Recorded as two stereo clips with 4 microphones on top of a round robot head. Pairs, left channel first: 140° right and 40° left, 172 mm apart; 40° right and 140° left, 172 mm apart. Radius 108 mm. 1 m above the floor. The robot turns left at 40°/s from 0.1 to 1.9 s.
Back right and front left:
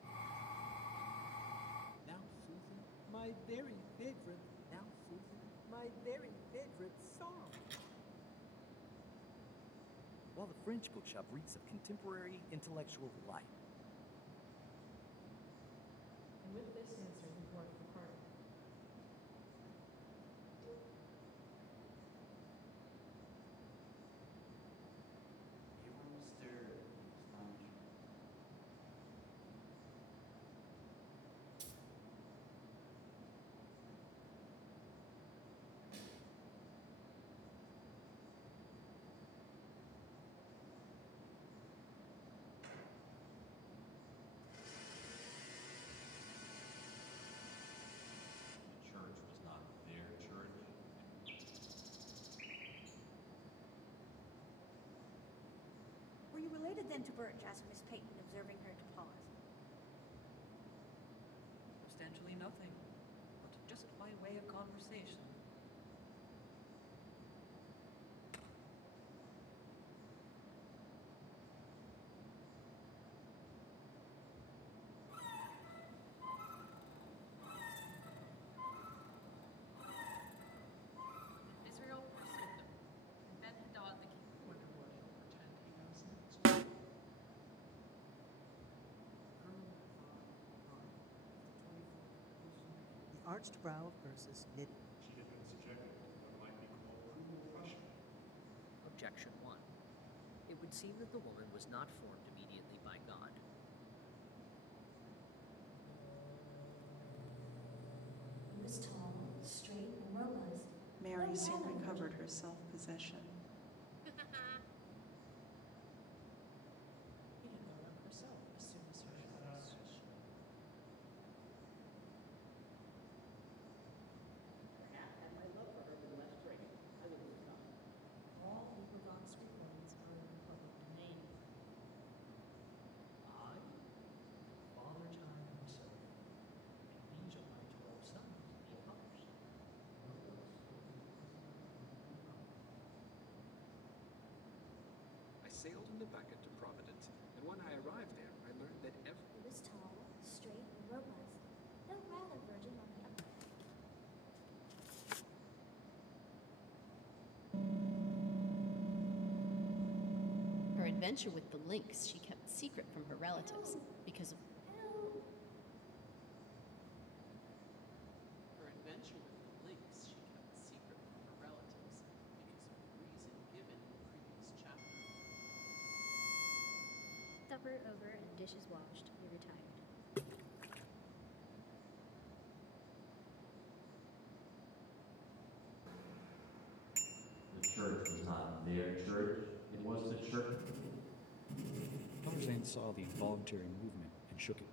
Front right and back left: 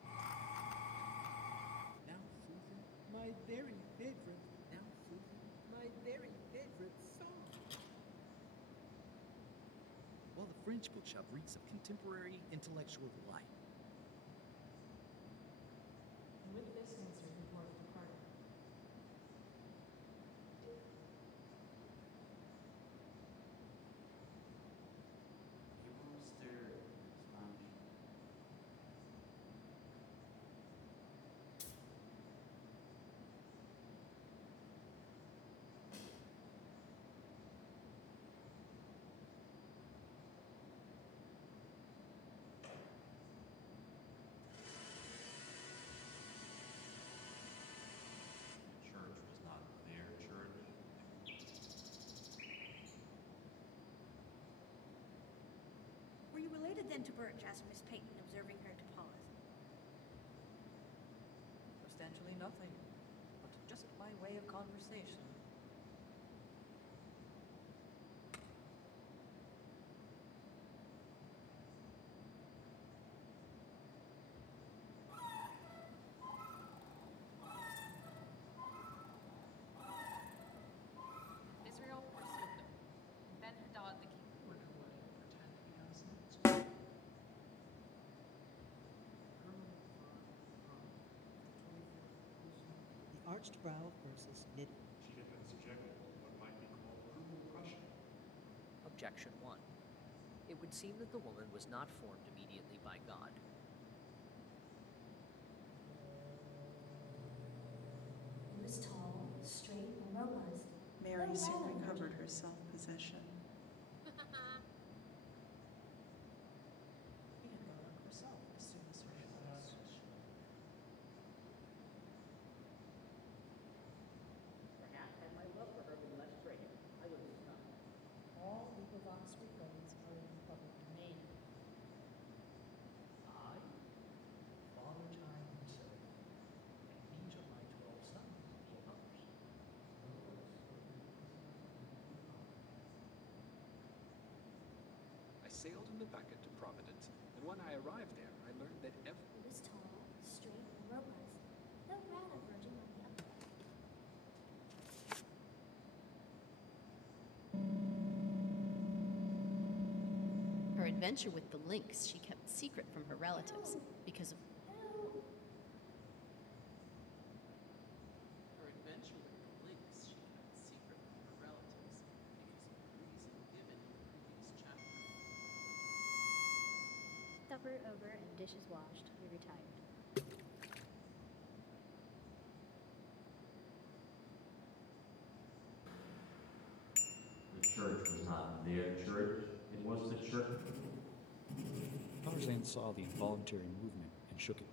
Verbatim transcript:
Now, Susan, my very favorite. Now, Susan, my very favorite song. While the French bookshop reeks of contemporary intellectual life. And with this answer, we go to the party. You won't stir as long as you then to Burge, asked Miss Peyton, observing her to pause. Substantially nothing, but just by way of conversation. Israel pursued them, and Ben Hadad the king. Arched brow versus knitting. She had been subjected to what might be called brutal crushing. Objection one. It would seem that the woman was not formed immediately by God. He was tall, straight, and robust. Mary soon recovered her self-possession. He had got up herself as soon as her self-possession. Had my love for her been less brave, I would have stopped. All Leapervox replays are in the public domain. I, Father Time himself, and each of my twelve sons, the others. I sailed in the packet to Providence, and when I arrived there, I learned that every... He was tall, straight, and robust. No man of virgin or young. Her adventure with the lynx she kept secret from her relatives because of her adventure with the lynx she kept secret from her relatives because of the reason given in the previous chapter. Supper over and dishes washed, we retired. The church was not their church. It was the church. Tarzan saw the involuntary movement and shook it.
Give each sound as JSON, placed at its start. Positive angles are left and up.
{"t": 2.0, "sound": "a man speaking", "azimuth_deg": 175, "distance_m": 1.4}
{"t": 4.7, "sound": "a man speaking", "azimuth_deg": 150, "distance_m": 1.4}
{"t": 7.5, "sound": "a microwave", "azimuth_deg": 20, "distance_m": 5.0}
{"t": 10.4, "sound": "a man speaking", "azimuth_deg": 145, "distance_m": 0.5}
{"t": 16.4, "sound": "a woman speaking", "azimuth_deg": -40, "distance_m": 4.0}
{"t": 20.6, "sound": "a cowbell", "azimuth_deg": -70, "distance_m": 5.5}
{"t": 25.8, "sound": "a man speaking", "azimuth_deg": -40, "distance_m": 8.5}
{"t": 31.6, "sound": "a dropped coin", "azimuth_deg": -25, "distance_m": 4.5}
{"t": 35.9, "sound": "a snare drum", "azimuth_deg": 10, "distance_m": 6.0}
{"t": 42.6, "sound": "a gunshot", "azimuth_deg": 15, "distance_m": 4.5}
{"t": 44.4, "sound": "a blender", "azimuth_deg": -100, "distance_m": 4.5}
{"t": 48.7, "sound": "a man speaking", "azimuth_deg": -80, "distance_m": 6.0}
{"t": 51.2, "sound": "a bird", "azimuth_deg": -50, "distance_m": 7.5}
{"t": 56.3, "sound": "a woman speaking", "azimuth_deg": -65, "distance_m": 2.0}
{"t": 61.8, "sound": "a man speaking", "azimuth_deg": -115, "distance_m": 2.5}
{"t": 68.3, "sound": "chopping", "azimuth_deg": -90, "distance_m": 3.5}
{"t": 75.1, "sound": "a squeak", "azimuth_deg": -110, "distance_m": 4.5}
{"t": 81.5, "sound": "a woman speaking", "azimuth_deg": -130, "distance_m": 3.0}
{"t": 84.3, "sound": "a woman speaking", "azimuth_deg": -40, "distance_m": 7.5}
{"t": 86.5, "sound": "a snare drum", "azimuth_deg": 35, "distance_m": 0.5}
{"t": 89.4, "sound": "a man speaking", "azimuth_deg": -40, "distance_m": 9.0}
{"t": 93.1, "sound": "a man speaking", "azimuth_deg": 110, "distance_m": 1.1}
{"t": 95.0, "sound": "a man speaking", "azimuth_deg": -10, "distance_m": 8.5}
{"t": 98.8, "sound": "a man speaking", "azimuth_deg": -130, "distance_m": 0.9}
{"t": 105.7, "sound": "singing", "azimuth_deg": -160, "distance_m": 1.2}
{"t": 108.5, "sound": "a woman speaking", "azimuth_deg": -5, "distance_m": 9.0}
{"t": 111.0, "sound": "a woman speaking", "azimuth_deg": -45, "distance_m": 2.5}
{"t": 114.0, "sound": "laughter", "azimuth_deg": 75, "distance_m": 1.0}
{"t": 117.4, "sound": "a woman speaking", "azimuth_deg": -20, "distance_m": 5.0}
{"t": 119.0, "sound": "a man speaking", "azimuth_deg": -55, "distance_m": 9.0}
{"t": 124.8, "sound": "a man speaking", "azimuth_deg": -10, "distance_m": 4.0}
{"t": 128.4, "sound": "a woman speaking", "azimuth_deg": 20, "distance_m": 5.0}
{"t": 133.2, "sound": "a man speaking", "azimuth_deg": -85, "distance_m": 5.0}
{"t": 140.0, "sound": "a man speaking", "azimuth_deg": -90, "distance_m": 8.0}
{"t": 145.4, "sound": "a man speaking", "azimuth_deg": -125, "distance_m": 2.5}
{"t": 149.3, "sound": "a woman speaking", "azimuth_deg": -50, "distance_m": 4.0}
{"t": 153.2, "sound": "a drawer", "azimuth_deg": -130, "distance_m": 0.6}
{"t": 157.5, "sound": "typing on a keyboard", "azimuth_deg": 90, "distance_m": 0.8}
{"t": 160.8, "sound": "a woman speaking", "azimuth_deg": -90, "distance_m": 1.2}
{"t": 163.3, "sound": "a woman speaking", "azimuth_deg": 0, "distance_m": 5.0}
{"t": 168.6, "sound": "a woman speaking", "azimuth_deg": -50, "distance_m": 4.0}
{"t": 174.8, "sound": "a violin", "azimuth_deg": -90, "distance_m": 1.6}
{"t": 177.5, "sound": "a woman speaking", "azimuth_deg": -140, "distance_m": 1.7}
{"t": 180.2, "sound": "a splash", "azimuth_deg": -60, "distance_m": 1.0}
{"t": 185.9, "sound": "a bicycle bell", "azimuth_deg": -30, "distance_m": 2.5}
{"t": 187.5, "sound": "a man speaking", "azimuth_deg": -25, "distance_m": 7.5}
{"t": 190.5, "sound": "writing", "azimuth_deg": 0, "distance_m": 6.0}
{"t": 192.2, "sound": "a man speaking", "azimuth_deg": -95, "distance_m": 0.9}